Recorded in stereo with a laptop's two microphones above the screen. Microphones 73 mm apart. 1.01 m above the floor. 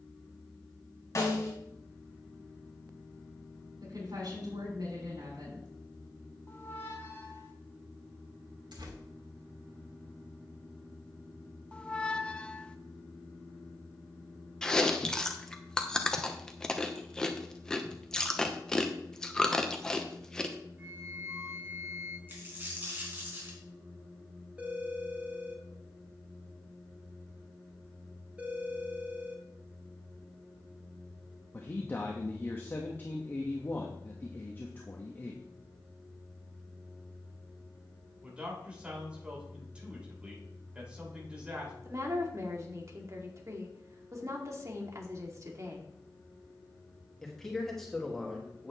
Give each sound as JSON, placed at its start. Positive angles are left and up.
{"t": 1.1, "sound": "a snare drum", "side_deg": 45, "distance_m": 4.5}
{"t": 3.8, "sound": "a woman speaking", "side_deg": -70, "distance_m": 6.0}
{"t": 6.5, "sound": "a squeak", "side_deg": 30, "distance_m": 3.0}
{"t": 8.7, "sound": "tearing paper", "side_deg": -85, "distance_m": 2.5}
{"t": 11.7, "sound": "a squeak", "side_deg": 15, "distance_m": 0.7}
{"t": 14.6, "sound": "chewing", "side_deg": 10, "distance_m": 0.8}
{"t": 20.8, "sound": "a flute", "side_deg": -30, "distance_m": 4.5}
{"t": 22.3, "sound": "a dropped coin", "side_deg": -30, "distance_m": 3.5}
{"t": 24.6, "sound": "a phone ringing", "side_deg": -15, "distance_m": 1.5}
{"t": 31.5, "sound": "a man speaking", "side_deg": 30, "distance_m": 1.3}
{"t": 38.2, "sound": "a man speaking", "side_deg": -15, "distance_m": 5.0}
{"t": 41.8, "sound": "a woman speaking", "side_deg": -45, "distance_m": 2.5}
{"t": 47.2, "sound": "a man speaking", "side_deg": 5, "distance_m": 1.8}